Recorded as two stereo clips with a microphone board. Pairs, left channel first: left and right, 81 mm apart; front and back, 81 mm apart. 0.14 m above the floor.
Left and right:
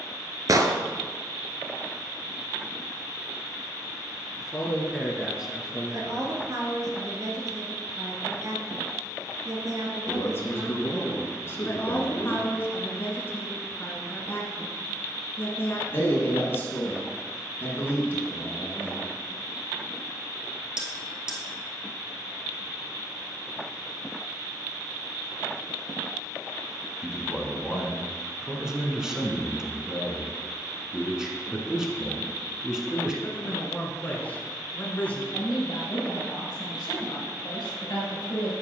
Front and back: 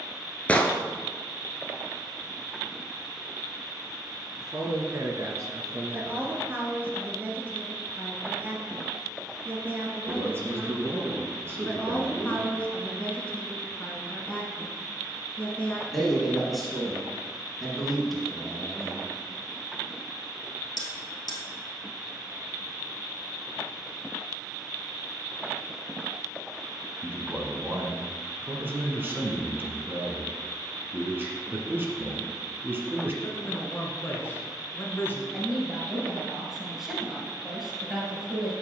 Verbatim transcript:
The following paragraphs are from that But all the powers of the vegetative part are active, yet they are below its Let's use the content. role. See But the all the problem? powers of the vegetative part are active, yet they are They ate out the store and believed it all that way. Heated by the wine, Tarzan descended into the valley, which, at this point, was finished. Put them in a warm place. When was it? I need that info box on the ship marketplace about the fluid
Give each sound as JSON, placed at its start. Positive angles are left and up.
{"t": 0.5, "sound": "an explosion", "azimuth_deg": -65, "distance_m": 0.8}
{"t": 4.4, "sound": "a man speaking", "azimuth_deg": -165, "distance_m": 1.4}
{"t": 5.9, "sound": "a woman speaking", "azimuth_deg": -120, "distance_m": 1.7}
{"t": 10.1, "sound": "a man speaking", "azimuth_deg": 135, "distance_m": 1.7}
{"t": 11.7, "sound": "a woman speaking", "azimuth_deg": 60, "distance_m": 1.7}
{"t": 15.9, "sound": "a man speaking", "azimuth_deg": 90, "distance_m": 1.7}
{"t": 20.8, "sound": "a bell", "azimuth_deg": -15, "distance_m": 1.7}
{"t": 27.0, "sound": "a man speaking", "azimuth_deg": -160, "distance_m": 1.3}
{"t": 33.2, "sound": "a man speaking", "azimuth_deg": 35, "distance_m": 1.7}
{"t": 35.3, "sound": "a woman speaking", "azimuth_deg": 100, "distance_m": 2.0}